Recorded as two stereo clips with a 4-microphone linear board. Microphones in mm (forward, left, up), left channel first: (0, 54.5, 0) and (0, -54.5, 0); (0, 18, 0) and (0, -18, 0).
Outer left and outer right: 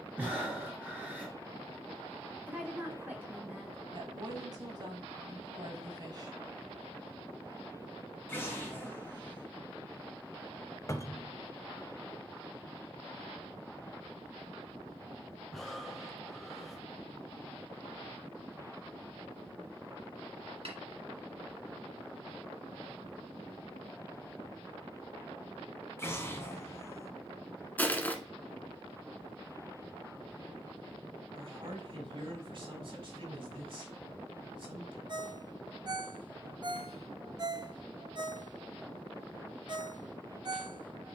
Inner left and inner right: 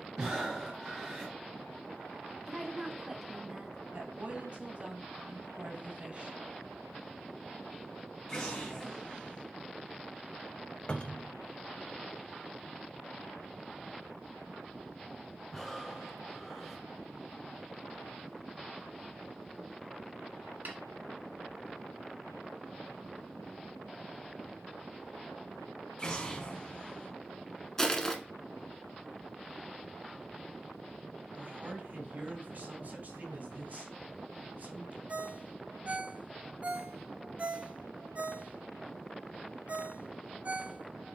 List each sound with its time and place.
0.2 s breathing: 20° right (ahead or behind), 4 m
2.5 s a woman speaking: 15° right (ahead or behind), 3.5 m
3.9 s a woman speaking: 40° right (ahead or behind), 1.8 m
8.3 s an explosion: 20° left (ahead or behind), 2.5 m
10.9 s a cupboard door: 30° left (ahead or behind), 0.7 m
15.5 s breathing: centre (ahead or behind), 1.0 m
20.6 s a snare drum: 60° right (ahead or behind), 1.8 m
26.0 s an explosion: 25° left (ahead or behind), 1.1 m
27.8 s crushing: 15° left (ahead or behind), 0.9 m
31.4 s a man speaking: 50° right (ahead or behind), 3 m
35.1 s a ringtone: 45° right (ahead or behind), 0.7 m